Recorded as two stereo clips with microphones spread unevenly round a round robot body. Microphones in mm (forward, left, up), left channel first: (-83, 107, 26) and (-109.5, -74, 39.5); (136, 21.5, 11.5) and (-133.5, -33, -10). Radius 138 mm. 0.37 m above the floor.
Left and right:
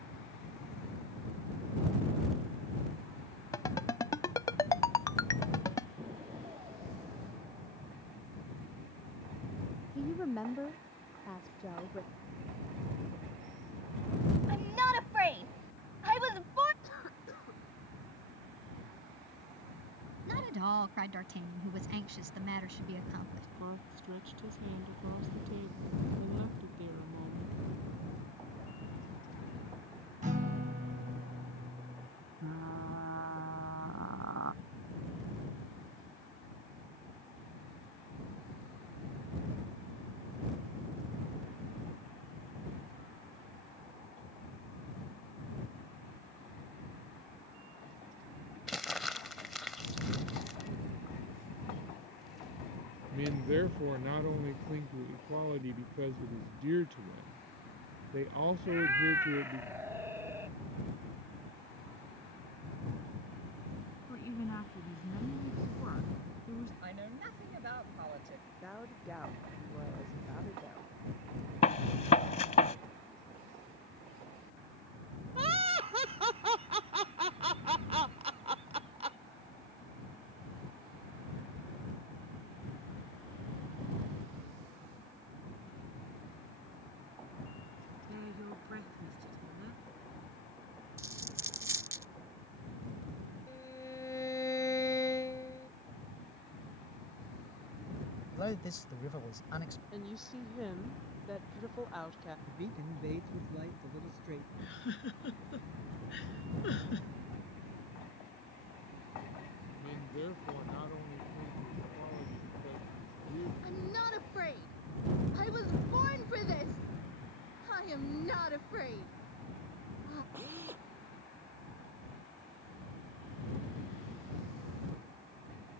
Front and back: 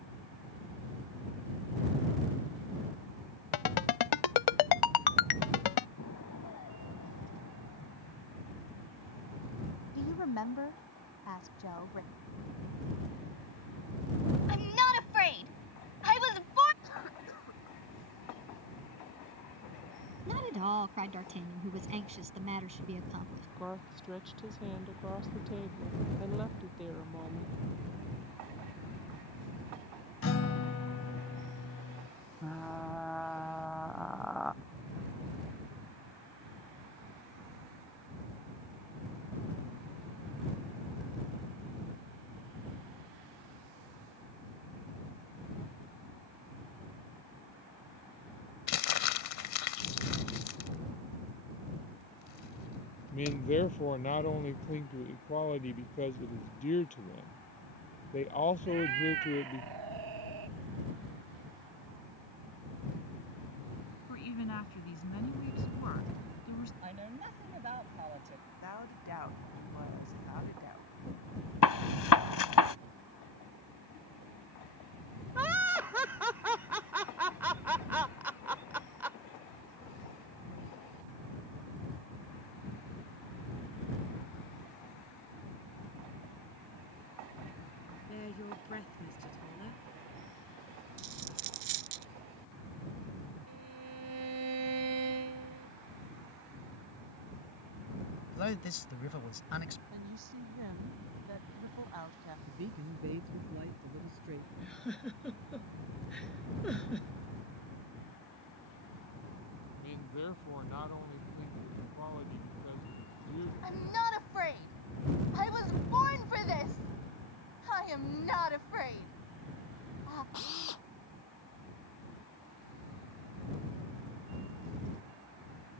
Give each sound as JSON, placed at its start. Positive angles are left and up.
{"t": 3.5, "sound": "a ringtone", "azimuth_deg": 5}
{"t": 6.0, "sound": "an explosion", "azimuth_deg": -25}
{"t": 9.9, "sound": "a woman speaking", "azimuth_deg": -5}
{"t": 14.5, "sound": "a shout", "azimuth_deg": -15}
{"t": 16.8, "sound": "a cough", "azimuth_deg": 50}
{"t": 20.3, "sound": "a woman speaking", "azimuth_deg": -100}
{"t": 23.6, "sound": "a woman speaking", "azimuth_deg": -80}
{"t": 30.2, "sound": "a guitar", "azimuth_deg": -35}
{"t": 32.4, "sound": "frying", "azimuth_deg": -80}
{"t": 48.7, "sound": "crumpling", "azimuth_deg": -5}
{"t": 53.1, "sound": "a man speaking", "azimuth_deg": -55}
{"t": 58.7, "sound": "a cat meowing", "azimuth_deg": -175}
{"t": 64.1, "sound": "a woman speaking", "azimuth_deg": 5}
{"t": 66.8, "sound": "a woman speaking", "azimuth_deg": -105}
{"t": 68.6, "sound": "a woman speaking", "azimuth_deg": -10}
{"t": 71.6, "sound": "a gunshot", "azimuth_deg": 25}
{"t": 75.3, "sound": "laughter", "azimuth_deg": -100}
{"t": 88.1, "sound": "a woman speaking", "azimuth_deg": -50}
{"t": 91.0, "sound": "a dropped coin", "azimuth_deg": -175}
{"t": 93.5, "sound": "a violin", "azimuth_deg": 155}
{"t": 98.3, "sound": "a man speaking", "azimuth_deg": 10}
{"t": 99.9, "sound": "a woman speaking", "azimuth_deg": 175}
{"t": 102.5, "sound": "a man speaking", "azimuth_deg": -125}
{"t": 104.6, "sound": "a giggle", "azimuth_deg": 100}
{"t": 109.8, "sound": "a man speaking", "azimuth_deg": 40}
{"t": 113.6, "sound": "a shout", "azimuth_deg": 25}
{"t": 120.3, "sound": "a drill", "azimuth_deg": -15}